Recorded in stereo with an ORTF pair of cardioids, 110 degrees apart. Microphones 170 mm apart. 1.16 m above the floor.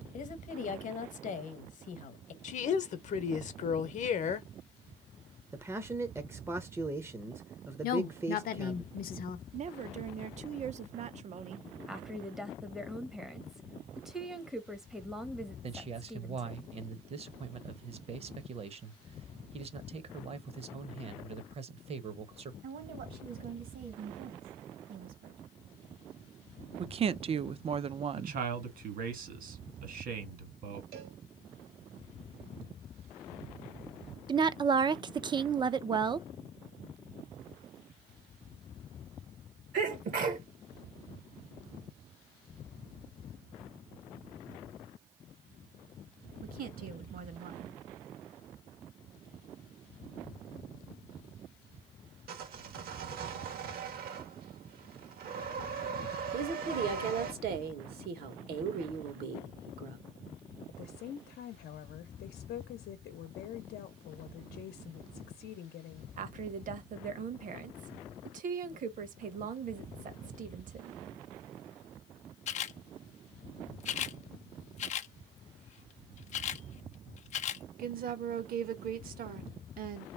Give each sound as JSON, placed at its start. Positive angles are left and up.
{"t": 0.1, "sound": "a woman speaking", "azimuth_deg": 50, "distance_m": 1.1}
{"t": 2.4, "sound": "a woman speaking", "azimuth_deg": 50, "distance_m": 0.9}
{"t": 5.5, "sound": "a man speaking", "azimuth_deg": -15, "distance_m": 0.7}
{"t": 7.8, "sound": "a woman speaking", "azimuth_deg": 60, "distance_m": 1.0}
{"t": 9.5, "sound": "a woman speaking", "azimuth_deg": -45, "distance_m": 0.6}
{"t": 11.9, "sound": "a woman speaking", "azimuth_deg": -5, "distance_m": 0.8}
{"t": 15.6, "sound": "a man speaking", "azimuth_deg": -35, "distance_m": 1.0}
{"t": 22.6, "sound": "a woman speaking", "azimuth_deg": -65, "distance_m": 1.8}
{"t": 26.8, "sound": "a woman speaking", "azimuth_deg": -35, "distance_m": 0.5}
{"t": 28.2, "sound": "a man speaking", "azimuth_deg": -60, "distance_m": 1.9}
{"t": 30.9, "sound": "a cowbell", "azimuth_deg": -65, "distance_m": 1.8}
{"t": 34.3, "sound": "a woman speaking", "azimuth_deg": -25, "distance_m": 0.6}
{"t": 39.7, "sound": "a sneeze", "azimuth_deg": -55, "distance_m": 1.2}
{"t": 46.4, "sound": "a woman speaking", "azimuth_deg": -60, "distance_m": 1.8}
{"t": 52.3, "sound": "sawing", "azimuth_deg": -65, "distance_m": 1.3}
{"t": 56.3, "sound": "a woman speaking", "azimuth_deg": -70, "distance_m": 1.5}
{"t": 60.7, "sound": "a woman speaking", "azimuth_deg": 70, "distance_m": 0.8}
{"t": 66.2, "sound": "a woman speaking", "azimuth_deg": -50, "distance_m": 1.2}
{"t": 72.5, "sound": "a camera shutter", "azimuth_deg": 50, "distance_m": 0.5}
{"t": 77.8, "sound": "a woman speaking", "azimuth_deg": -60, "distance_m": 1.2}